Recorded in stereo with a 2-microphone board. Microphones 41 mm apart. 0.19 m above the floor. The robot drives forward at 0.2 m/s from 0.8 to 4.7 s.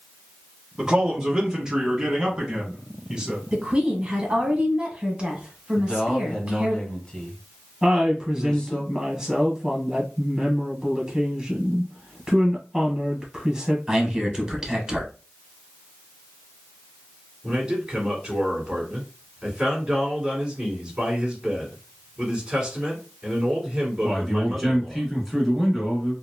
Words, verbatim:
The columns of infantry are getting up again, he said. The queen had already met her death from the a spear. Had no car- dignity. I presented myself on that memorable occasion to an honored preceptor. I am here to protect her. When I did come up to our apartment, I found Donald on his knees by his bed, with his testament and an old hymn book. Why, of the old gem peeping through the window of the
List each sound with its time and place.
0.8 s a man speaking: 15° right (ahead or behind), 2.0 m; by 3.4 s 20° right (ahead or behind), 1.8 m
3.5 s a woman speaking: 25° right (ahead or behind), 1.2 m
5.8 s a man speaking: 25° left (ahead or behind), 1.0 m
7.8 s a woman speaking: 20° right (ahead or behind), 1.0 m
13.9 s a man speaking: 15° right (ahead or behind), 1.1 m
17.4 s a man speaking: 20° right (ahead or behind), 1.8 m
24.0 s a man speaking: centre (ahead or behind), 1.6 m